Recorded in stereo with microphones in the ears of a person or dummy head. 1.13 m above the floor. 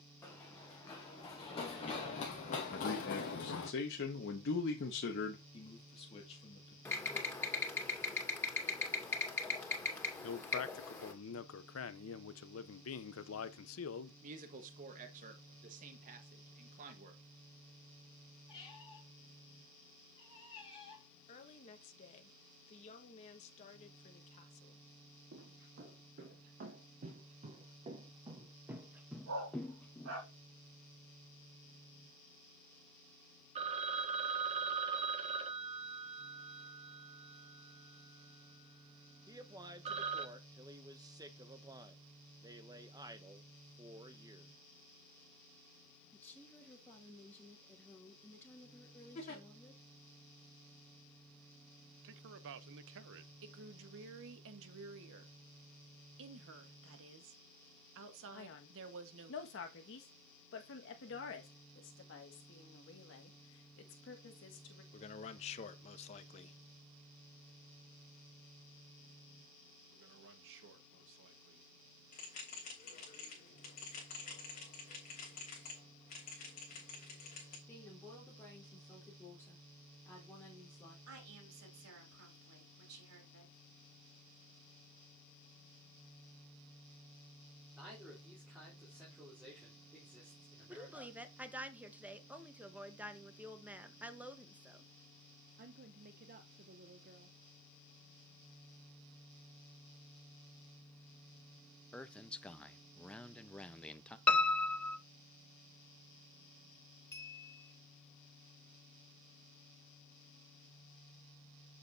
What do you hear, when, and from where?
0.2 s running footsteps: 10° left (ahead or behind), 3 m; by 3.7 s 45° left (ahead or behind), 1.6 m
2.7 s a man speaking: 60° left (ahead or behind), 1.2 m
5.5 s a man speaking: 35° left (ahead or behind), 2 m
6.8 s typing on a keyboard: 10° left (ahead or behind), 2.5 m
10.2 s a man speaking: 80° left, 0.8 m
14.2 s a woman speaking: 40° right (ahead or behind), 1.1 m
18.5 s a squeak: 30° left (ahead or behind), 3.5 m
21.3 s a woman speaking: 40° left (ahead or behind), 1.1 m
25.3 s footsteps: 60° right (ahead or behind), 2.5 m; by 30.2 s 10° left (ahead or behind), 1.5 m
29.3 s a dog barking: 75° right (ahead or behind), 3.5 m
33.5 s a phone ringing: 35° right (ahead or behind), 0.7 m
39.3 s a man speaking: 10° right (ahead or behind), 0.6 m
46.1 s a woman speaking: 10° left (ahead or behind), 1.7 m
49.1 s a giggle: 45° left (ahead or behind), 3.5 m
52.0 s a man speaking: 70° right (ahead or behind), 0.7 m
53.4 s a woman speaking: 70° right (ahead or behind), 1.3 m
58.3 s a man speaking: 65° left (ahead or behind), 1.5 m
61.8 s a woman speaking: 65° left (ahead or behind), 1.9 m
64.9 s a man speaking: 40° left (ahead or behind), 0.8 m
69.9 s a man speaking: 70° right (ahead or behind), 1.3 m
72.1 s a bell: 45° left (ahead or behind), 3 m
77.7 s a woman speaking: 15° left (ahead or behind), 3 m
81.1 s a woman speaking: 85° right, 3 m
87.8 s a man speaking: 5° right (ahead or behind), 3.5 m
90.7 s a woman speaking: 5° right (ahead or behind), 0.9 m
95.6 s a woman speaking: 40° right (ahead or behind), 0.7 m
101.9 s a man speaking: 5° left (ahead or behind), 0.7 m
104.3 s a piano: 10° left (ahead or behind), 0.5 m
107.1 s a clink: 15° left (ahead or behind), 1.5 m